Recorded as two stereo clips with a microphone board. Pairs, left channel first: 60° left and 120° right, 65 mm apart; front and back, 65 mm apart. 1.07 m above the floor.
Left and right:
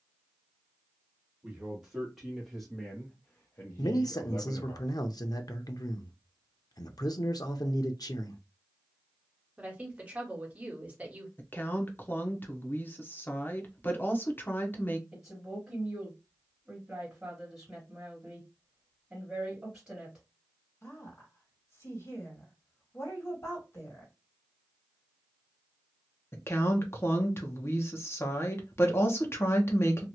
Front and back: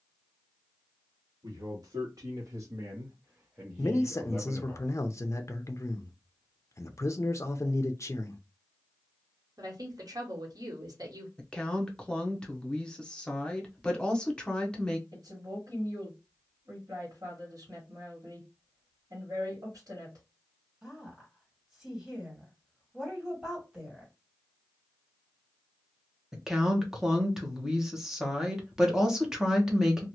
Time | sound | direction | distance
1.4 | a man speaking | 170° left | 1.4 m
3.8 | a man speaking | 40° left | 0.6 m
9.6 | a woman speaking | 170° left | 1.4 m
11.4 | a woman speaking | 65° left | 0.7 m
15.1 | a woman speaking | 160° left | 1.6 m
20.8 | a woman speaking | 100° left | 1.9 m
26.3 | a woman speaking | 100° left | 0.9 m